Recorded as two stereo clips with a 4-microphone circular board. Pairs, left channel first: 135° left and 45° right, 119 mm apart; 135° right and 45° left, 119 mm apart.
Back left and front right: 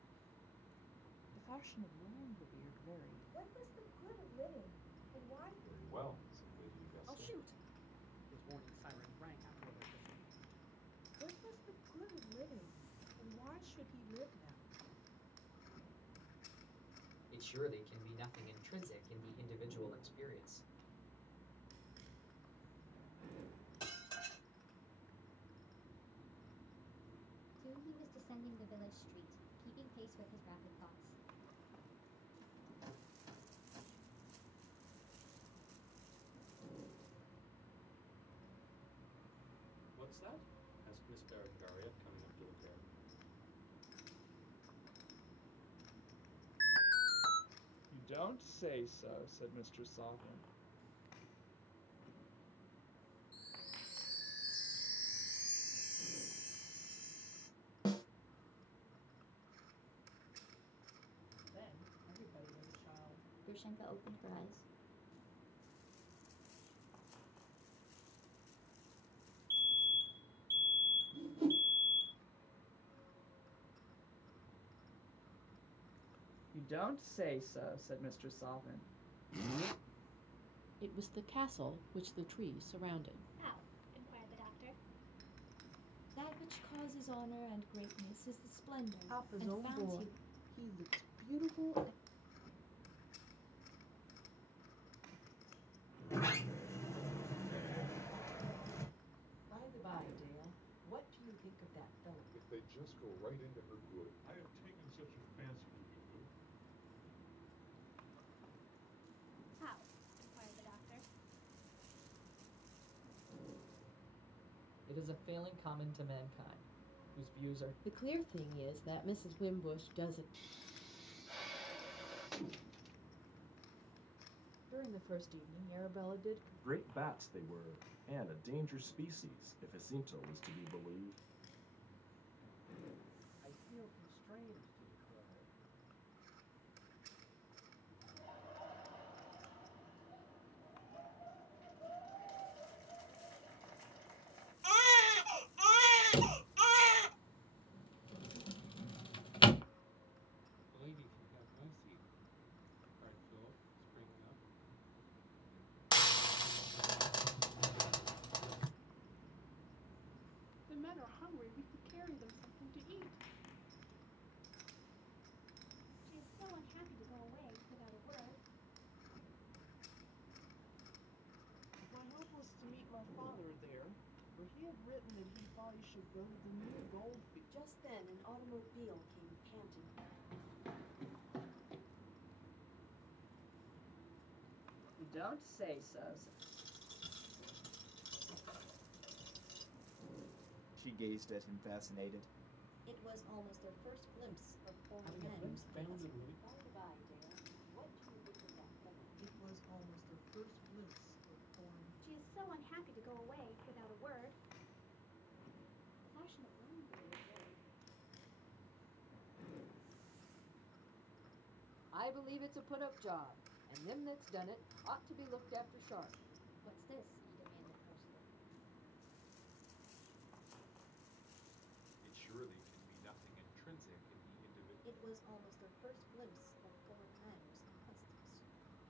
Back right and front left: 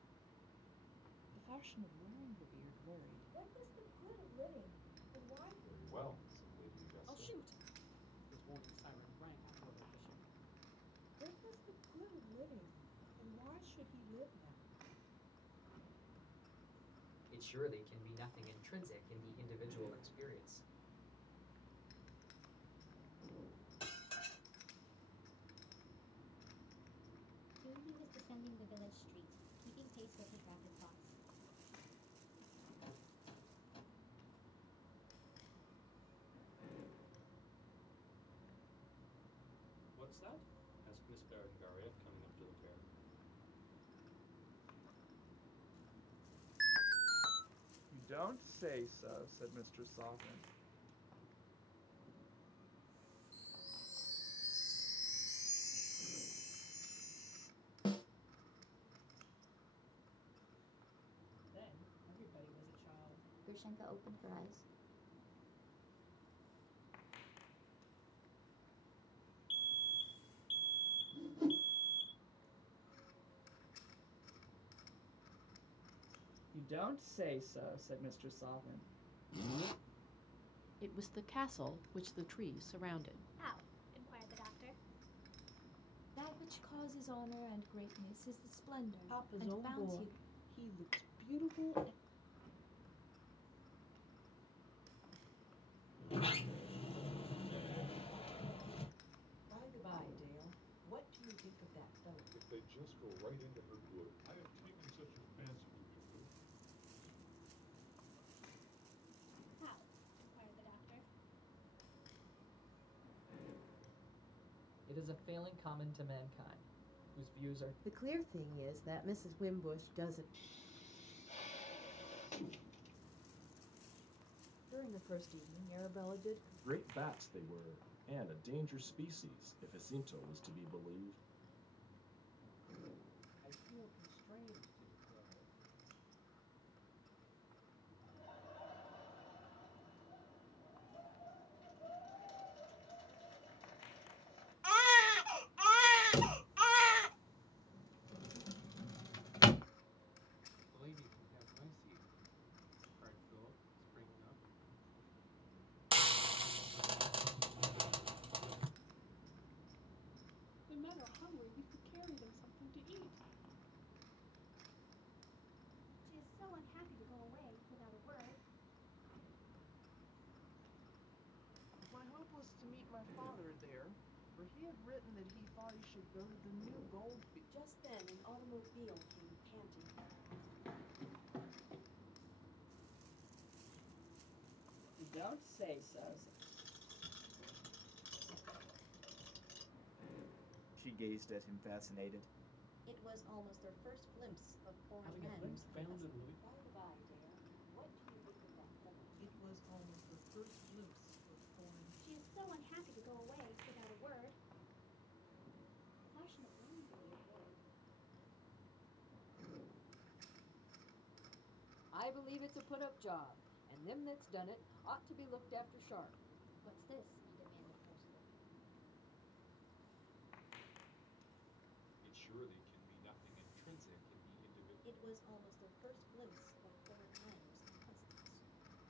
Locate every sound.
1.4 s a woman speaking: 70° left, 0.7 m
3.3 s a woman speaking: 70° left, 1.3 m
5.6 s a man speaking: straight behind, 2.5 m
7.1 s a man speaking: 115° right, 0.8 m
11.2 s a woman speaking: 45° left, 0.6 m
17.3 s a man speaking: 170° left, 1.8 m
23.8 s dishes clattering: 175° right, 2 m
27.6 s a woman speaking: 165° right, 0.7 m
32.4 s a rattle: 100° right, 1.0 m
40.0 s a man speaking: 175° right, 2.5 m
46.6 s an alarm: 130° left, 1.5 m
47.9 s a woman speaking: 115° left, 0.5 m
53.3 s a chime: 145° right, 2 m
57.9 s a snare drum: 175° right, 0.7 m
61.5 s a woman speaking: 160° right, 1.3 m
63.5 s a woman speaking: 100° left, 0.9 m
69.5 s a fire alarm: 165° right, 2.5 m
71.1 s a whoosh: 10° right, 0.9 m
76.5 s a woman speaking: 55° left, 0.6 m
79.3 s a zipper: 150° right, 0.8 m
80.8 s a woman speaking: 50° right, 0.6 m
83.4 s a woman speaking: 45° right, 0.8 m
86.2 s a woman speaking: 170° left, 1.0 m
89.1 s a woman speaking: 105° right, 0.7 m
90.9 s tapping: 155° left, 1.5 m
96.0 s a sliding door: 160° right, 0.5 m
99.5 s a woman speaking: 175° right, 3 m
102.3 s a man speaking: 70° left, 1.1 m
104.2 s a man speaking: 150° right, 3 m
109.6 s a woman speaking: 140° right, 0.9 m
114.9 s a man speaking: straight ahead, 0.8 m
117.8 s a woman speaking: 105° left, 0.5 m
120.3 s a pop: 135° right, 0.7 m
124.7 s a woman speaking: 90° right, 0.8 m
126.6 s a man speaking: 25° left, 1.1 m
133.4 s a man speaking: 140° right, 1.6 m
138.0 s laughter: straight behind, 3 m
144.6 s a baby crying: 35° right, 0.8 m
146.1 s a drawer: 170° left, 0.6 m
150.7 s a man speaking: 15° right, 1.0 m
155.9 s frying: 85° left, 0.5 m
160.7 s a woman speaking: 120° right, 0.9 m
166.1 s a woman speaking: 160° left, 1.8 m
171.9 s a woman speaking: 140° left, 0.7 m
177.5 s a woman speaking: straight behind, 2.5 m
180.0 s footsteps: 110° right, 1.3 m; by 181.8 s 50° left, 1.3 m
185.0 s a woman speaking: 140° right, 2 m
186.4 s a dropped coin: 155° left, 1.6 m
190.8 s a man speaking: 10° right, 0.5 m
192.9 s a woman speaking: 10° right, 0.9 m
195.0 s a man speaking: straight behind, 2.5 m
196.4 s a woman speaking: straight behind, 2.5 m
199.2 s a woman speaking: 160° right, 1.8 m
202.0 s a woman speaking: 150° right, 1.4 m
206.0 s a woman speaking: 175° left, 3 m
211.9 s a woman speaking: 95° right, 0.6 m
216.6 s a woman speaking: straight behind, 1.2 m
222.0 s a man speaking: 150° right, 1.5 m
224.8 s a woman speaking: 170° right, 2 m